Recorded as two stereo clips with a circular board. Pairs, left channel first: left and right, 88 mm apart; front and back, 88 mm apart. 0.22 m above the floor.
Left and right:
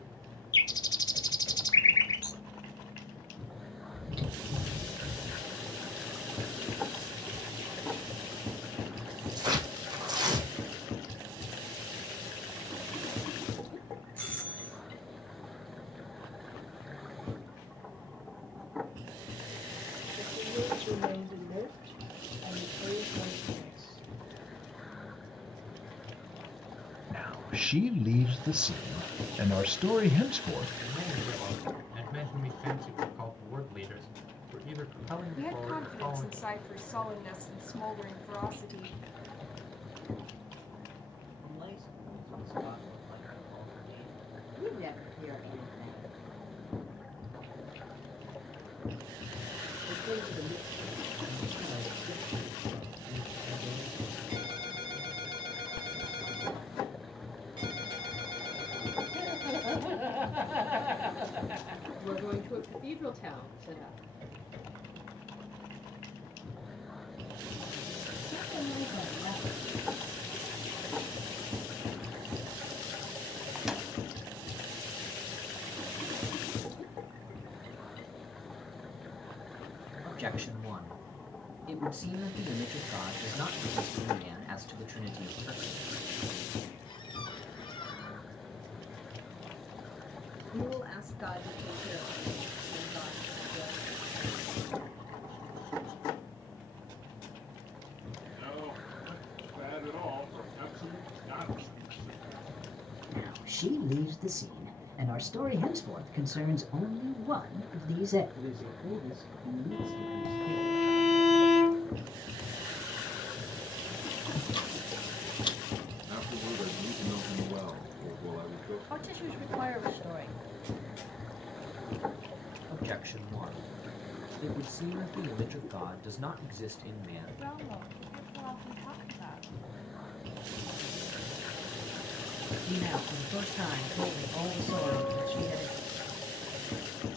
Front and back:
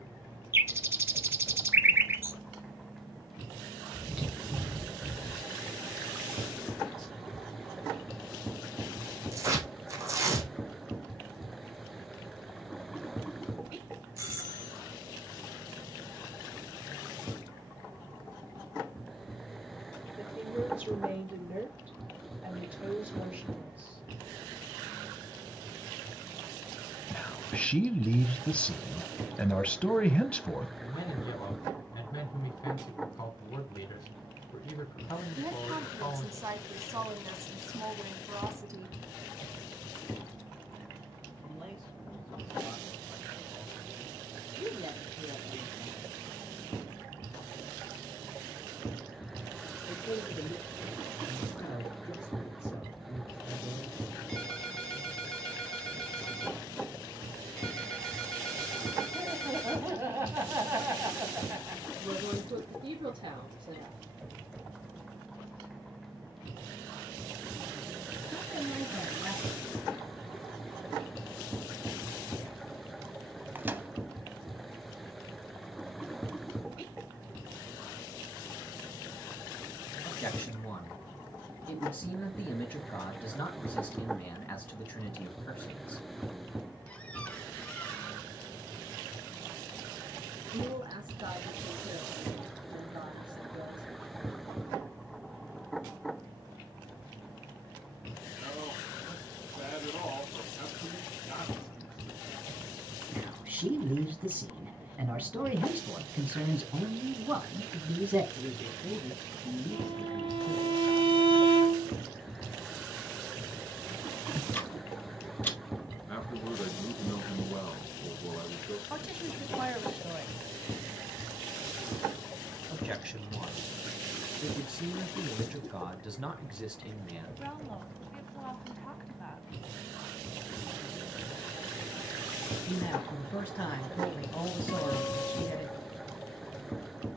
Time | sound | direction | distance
0.5 | a bird | 120° left | 0.8 m
3.9 | chewing | 100° right | 3.5 m
9.3 | tearing paper | 125° right | 2.0 m
14.2 | a doorbell | 155° left | 2.5 m
20.2 | a woman speaking | 110° right | 5 m
27.1 | a man speaking | 40° right | 0.9 m
30.8 | a man speaking | 20° right | 1.8 m
35.4 | a woman speaking | 160° left | 1.3 m
41.4 | a man speaking | 95° right | 5 m
44.6 | a woman speaking | 145° right | 4 m
49.9 | a man speaking | 55° right | 3.5 m
54.3 | a ringtone | 85° right | 2 m
59.1 | laughter | 145° right | 2 m
62.0 | a woman speaking | 170° left | 4 m
68.3 | a woman speaking | 95° left | 3.5 m
73.5 | a microwave | 165° right | 0.8 m
80.0 | a man speaking | 45° right | 1.8 m
86.9 | a squeak | 75° left | 0.6 m
90.5 | a woman speaking | 170° right | 3 m
98.3 | a man speaking | 100° right | 5.5 m
103.1 | a man speaking | 120° right | 2 m
108.3 | a man speaking | 95° right | 3.5 m
109.7 | a violin | 175° right | 1.4 m
114.3 | ticking | 70° left | 1.1 m
116.1 | a man speaking | 75° right | 2.5 m
118.9 | a woman speaking | 110° right | 1.2 m
122.7 | a man speaking | 110° right | 1.5 m
127.4 | a woman speaking | 70° left | 1.1 m
132.7 | a man speaking | 35° right | 1.4 m
134.7 | a guitar | 95° right | 3.5 m